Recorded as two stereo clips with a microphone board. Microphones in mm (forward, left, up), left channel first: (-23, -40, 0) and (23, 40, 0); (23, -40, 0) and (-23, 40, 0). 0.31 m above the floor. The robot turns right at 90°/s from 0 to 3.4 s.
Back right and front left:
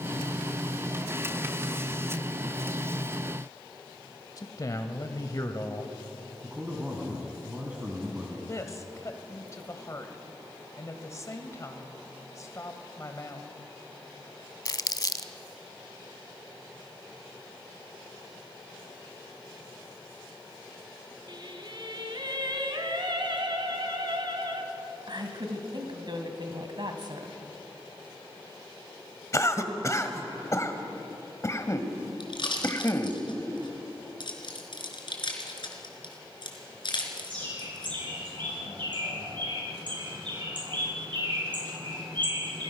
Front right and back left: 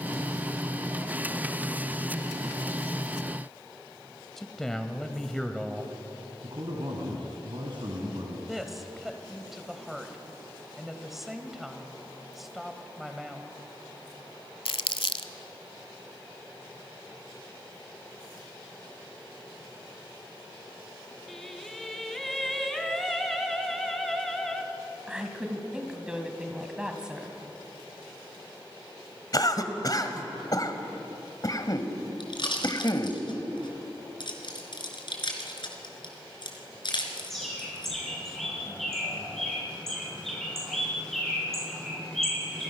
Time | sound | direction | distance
4.4 | a man speaking | 145° right | 1.3 m
6.4 | a man speaking | 130° left | 3 m
8.5 | a woman speaking | 155° right | 1.9 m
14.7 | crumpling | 75° right | 0.8 m
21.3 | singing | 30° left | 1.7 m
25.1 | a woman speaking | 40° left | 2.5 m
29.3 | a cough | 75° right | 1.7 m
32.2 | a pop | 90° right | 3 m
37.3 | a bird | 25° left | 9.5 m